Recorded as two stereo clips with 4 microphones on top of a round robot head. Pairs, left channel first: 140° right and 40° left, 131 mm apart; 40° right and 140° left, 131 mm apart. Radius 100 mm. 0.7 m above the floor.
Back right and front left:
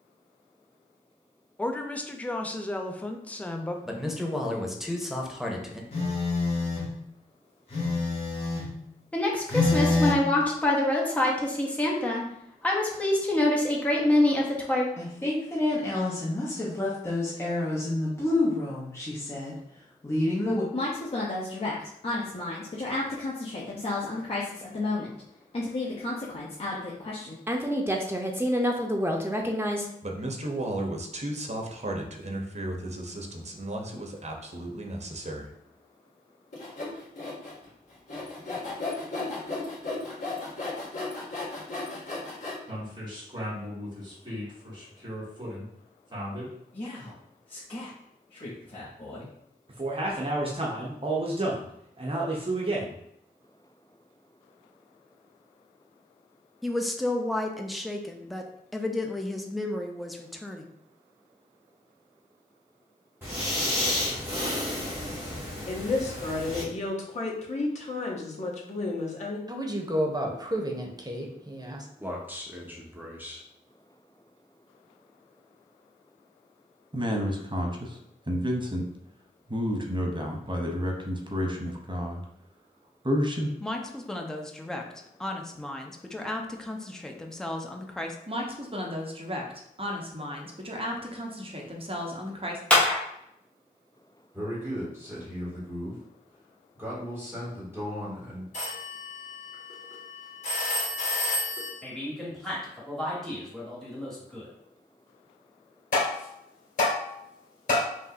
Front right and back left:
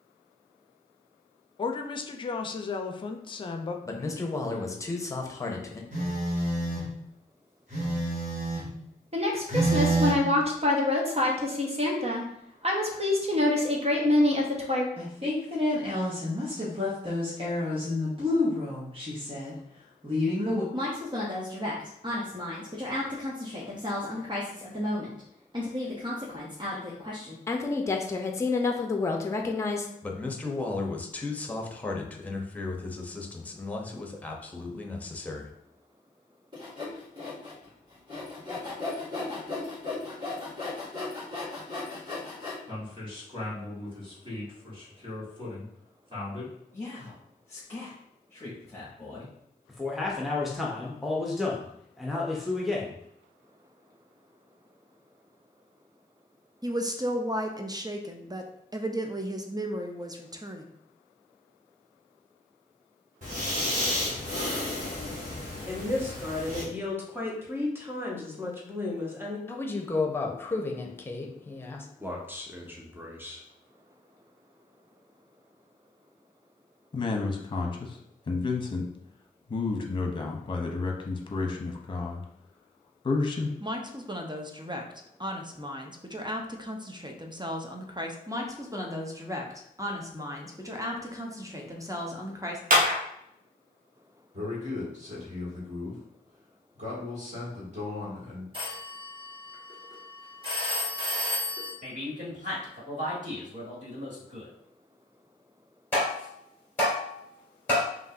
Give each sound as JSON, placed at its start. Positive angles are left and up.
{"t": 1.6, "sound": "a woman speaking", "azimuth_deg": -65, "distance_m": 0.6}
{"t": 3.9, "sound": "a man speaking", "azimuth_deg": -45, "distance_m": 0.9}
{"t": 5.9, "sound": "a phone buzzing", "azimuth_deg": 175, "distance_m": 1.3}
{"t": 9.1, "sound": "a woman speaking", "azimuth_deg": 145, "distance_m": 1.1}
{"t": 15.0, "sound": "a woman speaking", "azimuth_deg": 155, "distance_m": 1.1}
{"t": 20.7, "sound": "a woman speaking", "azimuth_deg": -170, "distance_m": 0.8}
{"t": 27.5, "sound": "a woman speaking", "azimuth_deg": -10, "distance_m": 0.6}
{"t": 30.0, "sound": "a man speaking", "azimuth_deg": 35, "distance_m": 0.8}
{"t": 36.5, "sound": "sawing", "azimuth_deg": -165, "distance_m": 1.9}
{"t": 42.7, "sound": "a man speaking", "azimuth_deg": 95, "distance_m": 2.0}
{"t": 46.7, "sound": "a man speaking", "azimuth_deg": -105, "distance_m": 1.4}
{"t": 49.7, "sound": "a man speaking", "azimuth_deg": 50, "distance_m": 0.7}
{"t": 56.6, "sound": "a woman speaking", "azimuth_deg": 130, "distance_m": 0.5}
{"t": 63.2, "sound": "breathing", "azimuth_deg": 115, "distance_m": 2.0}
{"t": 65.7, "sound": "a woman speaking", "azimuth_deg": -150, "distance_m": 1.3}
{"t": 69.5, "sound": "a woman speaking", "azimuth_deg": 20, "distance_m": 0.8}
{"t": 72.0, "sound": "a man speaking", "azimuth_deg": 90, "distance_m": 0.8}
{"t": 76.9, "sound": "a man speaking", "azimuth_deg": 0, "distance_m": 0.8}
{"t": 83.6, "sound": "a woman speaking", "azimuth_deg": 135, "distance_m": 0.7}
{"t": 88.3, "sound": "a woman speaking", "azimuth_deg": 80, "distance_m": 0.9}
{"t": 92.7, "sound": "a clap", "azimuth_deg": 140, "distance_m": 1.0}
{"t": 94.3, "sound": "a man speaking", "azimuth_deg": 110, "distance_m": 2.0}
{"t": 98.5, "sound": "a phone ringing", "azimuth_deg": -170, "distance_m": 1.7}
{"t": 101.8, "sound": "a man speaking", "azimuth_deg": 135, "distance_m": 2.0}
{"t": 105.9, "sound": "tapping", "azimuth_deg": -120, "distance_m": 2.0}